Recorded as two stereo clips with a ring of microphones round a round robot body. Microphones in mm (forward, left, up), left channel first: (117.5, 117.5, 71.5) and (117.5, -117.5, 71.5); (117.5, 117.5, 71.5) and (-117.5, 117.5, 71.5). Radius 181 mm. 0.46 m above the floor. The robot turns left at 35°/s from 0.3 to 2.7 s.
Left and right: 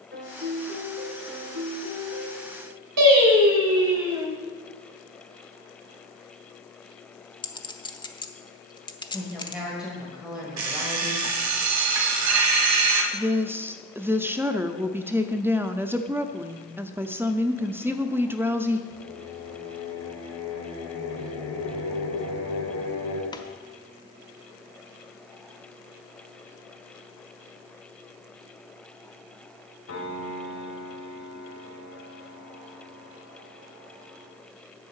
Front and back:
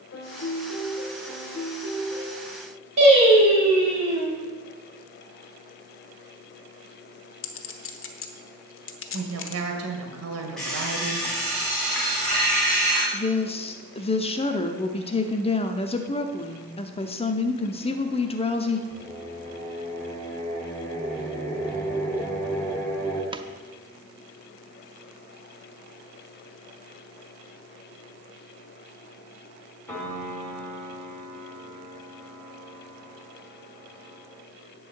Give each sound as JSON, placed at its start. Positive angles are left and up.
{"t": 0.1, "sound": "a piano", "azimuth_deg": -45, "distance_m": 2.5}
{"t": 3.0, "sound": "singing", "azimuth_deg": -110, "distance_m": 3.5}
{"t": 7.4, "sound": "a clink", "azimuth_deg": 20, "distance_m": 1.1}
{"t": 9.1, "sound": "a woman speaking", "azimuth_deg": -175, "distance_m": 2.0}
{"t": 10.6, "sound": "an alarm clock", "azimuth_deg": -90, "distance_m": 1.4}
{"t": 13.1, "sound": "a woman speaking", "azimuth_deg": -20, "distance_m": 0.7}
{"t": 18.9, "sound": "singing", "azimuth_deg": 80, "distance_m": 4.0}
{"t": 23.3, "sound": "a pop", "azimuth_deg": 135, "distance_m": 0.7}
{"t": 29.9, "sound": "a piano", "azimuth_deg": 85, "distance_m": 3.0}